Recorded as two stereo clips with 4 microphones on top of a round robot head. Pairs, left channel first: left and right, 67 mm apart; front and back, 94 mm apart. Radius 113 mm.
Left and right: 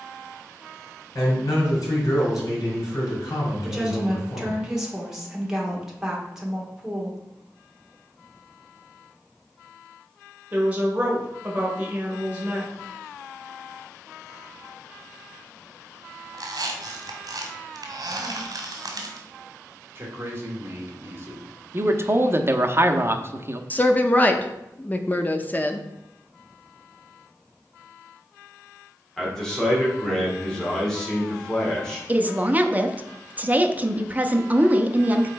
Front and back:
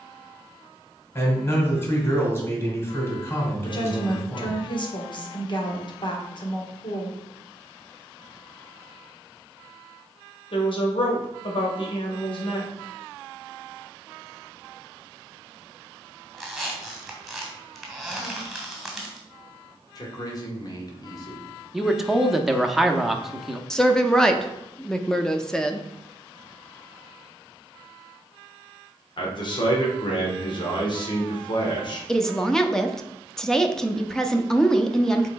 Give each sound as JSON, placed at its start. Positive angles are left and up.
{"t": 1.1, "sound": "a man speaking", "azimuth_deg": 60, "distance_m": 3.0}
{"t": 3.6, "sound": "a woman speaking", "azimuth_deg": -10, "distance_m": 1.7}
{"t": 10.5, "sound": "a woman speaking", "azimuth_deg": -20, "distance_m": 1.9}
{"t": 16.3, "sound": "a squeak", "azimuth_deg": -90, "distance_m": 1.6}
{"t": 19.9, "sound": "a man speaking", "azimuth_deg": -40, "distance_m": 1.9}
{"t": 21.7, "sound": "a man speaking", "azimuth_deg": -95, "distance_m": 0.9}
{"t": 23.7, "sound": "a woman speaking", "azimuth_deg": 75, "distance_m": 0.7}
{"t": 29.2, "sound": "a man speaking", "azimuth_deg": 10, "distance_m": 2.0}
{"t": 32.1, "sound": "a woman speaking", "azimuth_deg": -75, "distance_m": 0.8}